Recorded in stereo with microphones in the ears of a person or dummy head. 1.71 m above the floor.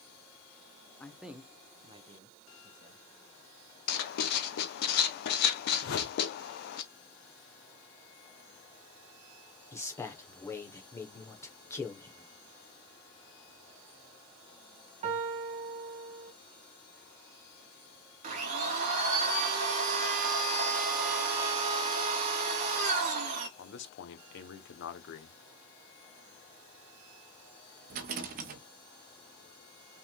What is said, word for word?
I think, my dear, he said. He spat in a way that made me want to kill him. On this point, Amory could not agree.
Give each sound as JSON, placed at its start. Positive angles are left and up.
{"t": 1.0, "sound": "a man speaking", "side_deg": 10, "distance_m": 0.7}
{"t": 3.9, "sound": "writing", "side_deg": 65, "distance_m": 0.7}
{"t": 5.8, "sound": "a whoosh", "side_deg": 70, "distance_m": 1.1}
{"t": 9.7, "sound": "a man speaking", "side_deg": 15, "distance_m": 1.3}
{"t": 15.0, "sound": "a piano", "side_deg": -40, "distance_m": 1.7}
{"t": 18.2, "sound": "a blender", "side_deg": -40, "distance_m": 1.5}
{"t": 23.6, "sound": "a man speaking", "side_deg": 75, "distance_m": 1.1}
{"t": 27.9, "sound": "a rattle", "side_deg": -45, "distance_m": 0.8}